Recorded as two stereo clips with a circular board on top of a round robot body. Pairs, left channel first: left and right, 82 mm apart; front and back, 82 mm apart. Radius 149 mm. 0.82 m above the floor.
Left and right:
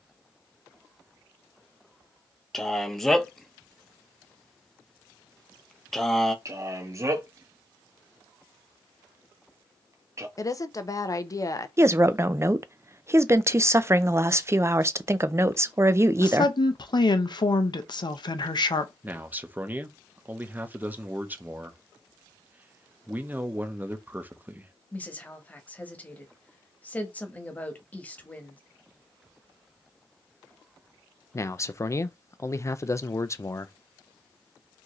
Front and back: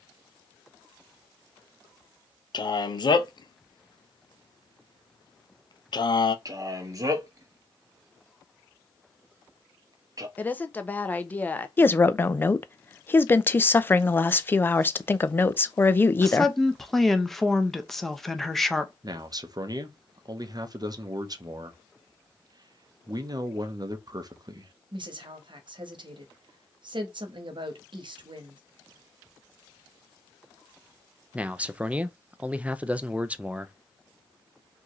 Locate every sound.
2.5 s a man speaking: 5° left, 0.8 m
6.5 s a man speaking: 140° right, 1.2 m
10.4 s a woman speaking: 65° left, 0.7 m
11.8 s a woman speaking: 50° right, 0.6 m
16.2 s a woman speaking: 85° left, 0.8 m
19.0 s a man speaking: 155° right, 0.9 m
24.9 s a woman speaking: 160° left, 1.1 m
31.3 s a man speaking: 115° left, 0.6 m